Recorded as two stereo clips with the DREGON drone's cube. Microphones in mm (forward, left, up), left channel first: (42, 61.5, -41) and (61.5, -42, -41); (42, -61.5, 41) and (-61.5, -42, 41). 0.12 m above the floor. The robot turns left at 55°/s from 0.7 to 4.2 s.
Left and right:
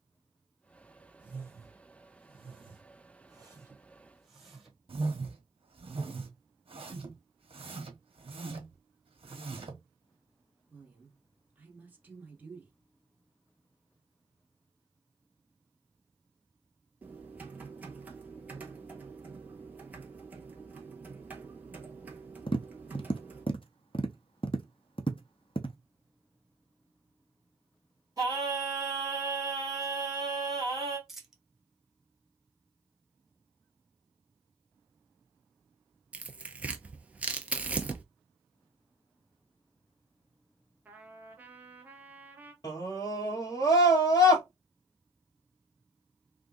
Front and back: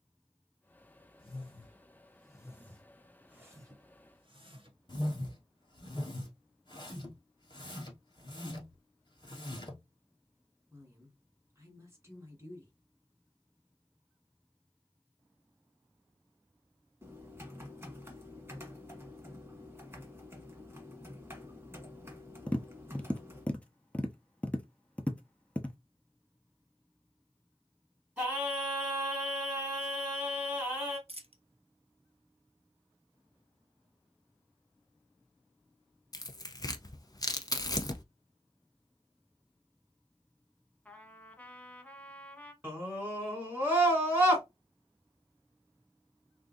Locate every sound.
1.2 s a whoosh: 5° right, 1.6 m; by 4.8 s 170° right, 1.6 m
4.9 s a whoosh: 55° right, 1.3 m
10.7 s a woman speaking: 140° right, 1.6 m
17.0 s typing on a keyboard: 140° right, 1.2 m
22.5 s tapping: 65° left, 0.5 m
28.2 s singing: 120° right, 2 m
31.1 s a dropped coin: 165° right, 0.6 m
36.1 s tearing paper: 10° right, 0.6 m
40.9 s a trumpet: 55° right, 0.6 m
42.6 s a scream: 105° left, 1.2 m